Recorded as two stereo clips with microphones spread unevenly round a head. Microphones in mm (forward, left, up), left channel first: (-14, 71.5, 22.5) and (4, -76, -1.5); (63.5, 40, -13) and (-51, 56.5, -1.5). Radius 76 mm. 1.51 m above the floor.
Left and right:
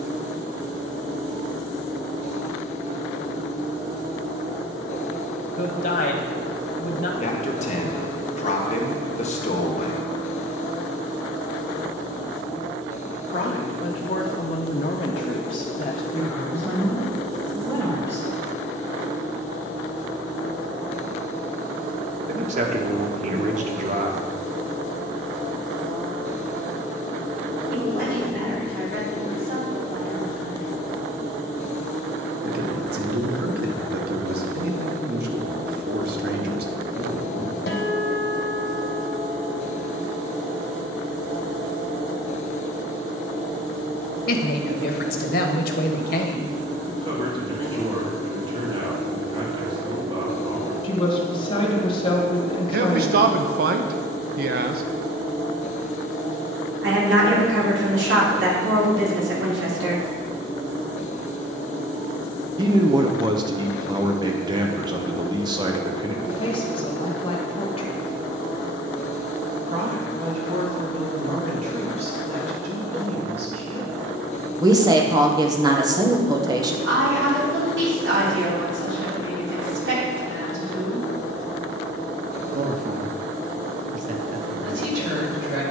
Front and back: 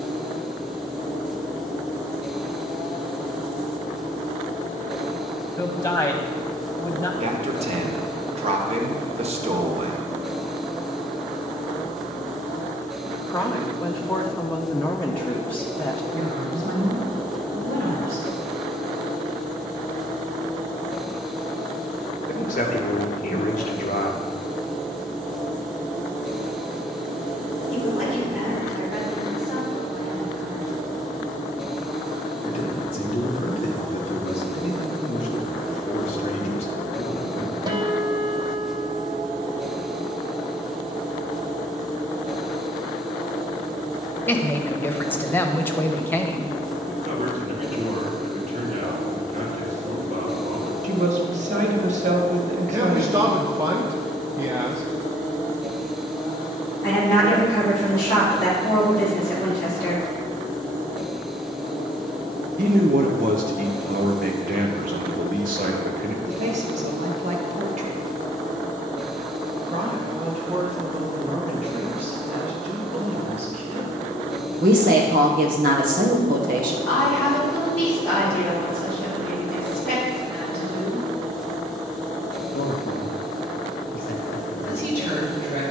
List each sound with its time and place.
5.6 s a man speaking: 65° left, 1.0 m
7.2 s a man speaking: 140° left, 1.3 m
13.3 s a woman speaking: 65° left, 0.6 m
16.1 s a woman speaking: 160° right, 1.8 m
22.3 s a man speaking: 45° right, 1.0 m
27.7 s a woman speaking: 110° right, 3.5 m
32.4 s a man speaking: 60° right, 1.1 m
37.7 s a guitar: 115° left, 1.0 m
44.3 s a woman speaking: 65° left, 1.0 m
46.9 s a man speaking: 145° right, 2 m
50.8 s a woman speaking: 155° left, 1.6 m
52.7 s a man speaking: 115° right, 0.6 m
56.8 s a woman speaking: 80° right, 2.5 m
62.6 s a man speaking: 145° right, 0.9 m
66.2 s a woman speaking: 155° left, 1.6 m
69.7 s a woman speaking: 135° right, 2 m
74.6 s a woman speaking: 145° right, 1.1 m
76.8 s a woman speaking: 90° right, 3.5 m
82.5 s a man speaking: 45° right, 0.8 m
84.6 s a woman speaking: 85° right, 4 m